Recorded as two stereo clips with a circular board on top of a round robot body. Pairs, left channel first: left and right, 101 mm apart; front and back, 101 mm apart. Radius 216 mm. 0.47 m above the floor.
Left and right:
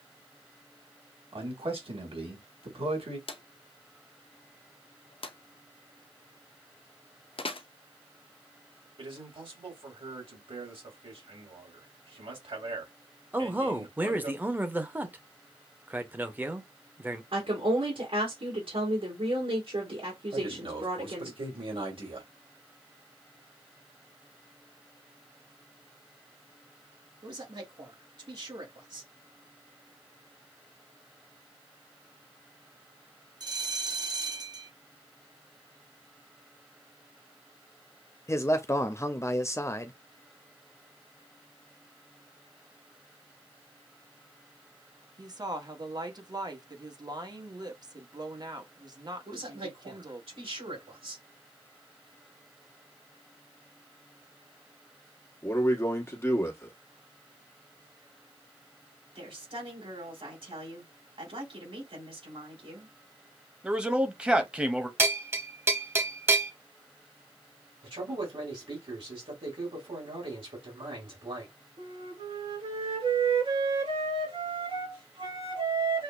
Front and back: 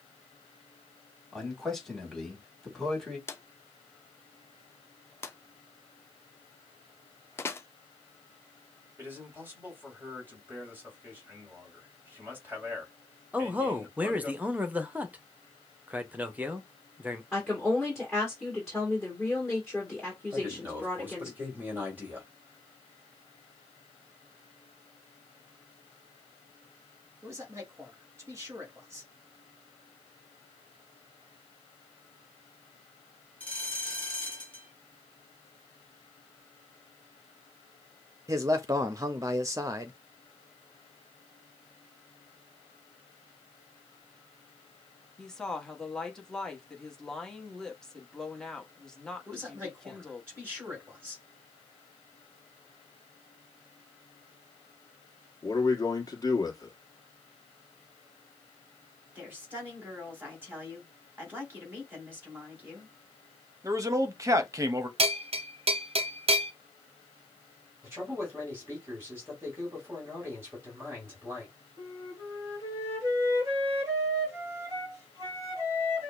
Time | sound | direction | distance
1.3 | a man speaking | 90° right | 2.5 m
3.3 | a drawer | 65° left | 0.7 m
9.0 | a man speaking | 110° right | 3 m
13.3 | a man speaking | 130° right | 1.2 m
17.3 | a woman speaking | 90° right | 2.5 m
20.3 | a man speaking | 110° right | 2.5 m
27.2 | a man speaking | 120° right | 2.5 m
33.4 | a bell | 70° right | 1.7 m
38.3 | a man speaking | 140° left | 0.8 m
45.2 | a woman speaking | 80° right | 1.5 m
49.2 | a man speaking | 110° right | 4.5 m
55.4 | a man speaking | 35° left | 1.7 m
59.1 | a woman speaking | 110° right | 4 m
63.6 | a man speaking | 160° right | 1.2 m
65.0 | a bell | 155° right | 0.8 m
67.8 | a man speaking | 115° right | 3 m
71.8 | a flute | 120° right | 3 m